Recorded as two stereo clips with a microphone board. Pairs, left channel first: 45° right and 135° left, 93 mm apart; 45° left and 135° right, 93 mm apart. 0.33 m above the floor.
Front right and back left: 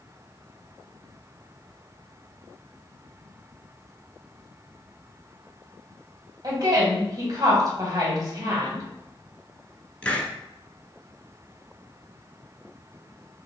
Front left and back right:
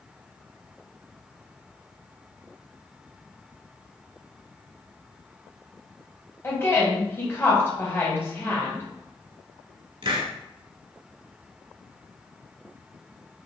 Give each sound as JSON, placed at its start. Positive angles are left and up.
{"t": 6.4, "sound": "a woman speaking", "azimuth_deg": 105, "distance_m": 1.9}
{"t": 10.0, "sound": "a hiss", "azimuth_deg": -120, "distance_m": 0.8}